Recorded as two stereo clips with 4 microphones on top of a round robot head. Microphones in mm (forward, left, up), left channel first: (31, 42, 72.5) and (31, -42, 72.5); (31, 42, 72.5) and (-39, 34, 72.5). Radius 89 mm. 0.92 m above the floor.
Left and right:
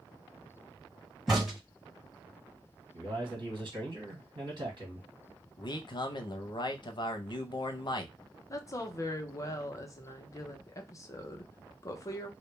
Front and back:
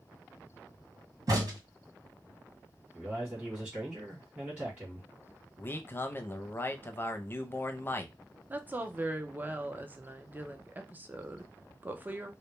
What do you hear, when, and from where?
1.3 s a crack: 175° right, 1.4 m
2.9 s a man speaking: 105° right, 1.4 m
5.6 s a man speaking: 65° left, 0.6 m
8.5 s a woman speaking: 130° left, 0.6 m